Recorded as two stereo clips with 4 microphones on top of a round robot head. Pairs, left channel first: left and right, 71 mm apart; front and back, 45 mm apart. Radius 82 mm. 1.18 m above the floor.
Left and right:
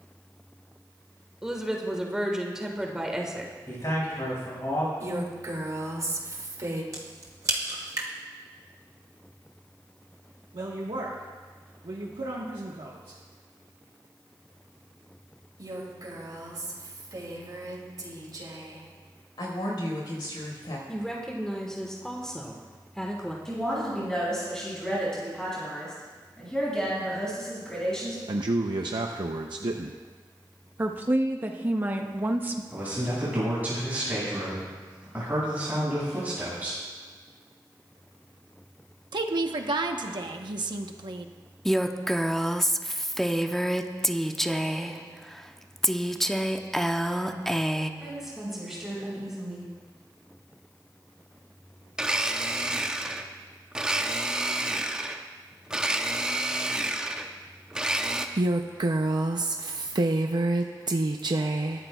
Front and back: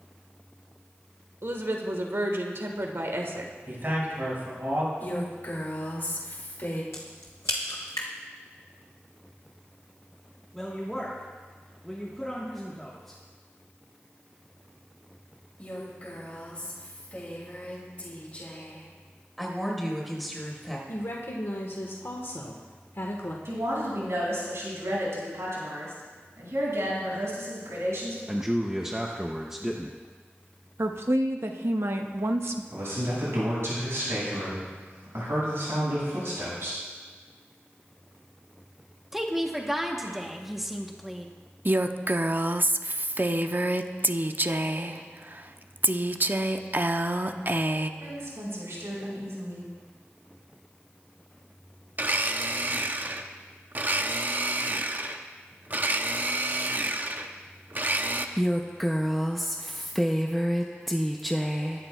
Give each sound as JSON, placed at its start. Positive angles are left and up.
{"t": 1.4, "sound": "a woman speaking", "azimuth_deg": -170, "distance_m": 1.6}
{"t": 3.7, "sound": "a man speaking", "azimuth_deg": 135, "distance_m": 5.5}
{"t": 5.0, "sound": "a woman speaking", "azimuth_deg": -50, "distance_m": 2.5}
{"t": 6.9, "sound": "a crack", "azimuth_deg": -50, "distance_m": 1.2}
{"t": 10.5, "sound": "a woman speaking", "azimuth_deg": -85, "distance_m": 1.4}
{"t": 15.6, "sound": "a woman speaking", "azimuth_deg": -65, "distance_m": 2.5}
{"t": 19.4, "sound": "a woman speaking", "azimuth_deg": 85, "distance_m": 4.5}
{"t": 20.9, "sound": "a woman speaking", "azimuth_deg": 10, "distance_m": 1.4}
{"t": 23.4, "sound": "a woman speaking", "azimuth_deg": 175, "distance_m": 6.5}
{"t": 28.3, "sound": "a man speaking", "azimuth_deg": -105, "distance_m": 0.6}
{"t": 30.8, "sound": "a woman speaking", "azimuth_deg": -155, "distance_m": 0.8}
{"t": 32.7, "sound": "a man speaking", "azimuth_deg": -160, "distance_m": 6.5}
{"t": 39.1, "sound": "a woman speaking", "azimuth_deg": -100, "distance_m": 1.0}
{"t": 41.6, "sound": "a woman speaking", "azimuth_deg": 175, "distance_m": 0.8}
{"t": 48.0, "sound": "a woman speaking", "azimuth_deg": -175, "distance_m": 4.5}
{"t": 52.0, "sound": "a blender", "azimuth_deg": -165, "distance_m": 0.7}
{"t": 58.4, "sound": "a woman speaking", "azimuth_deg": -90, "distance_m": 0.6}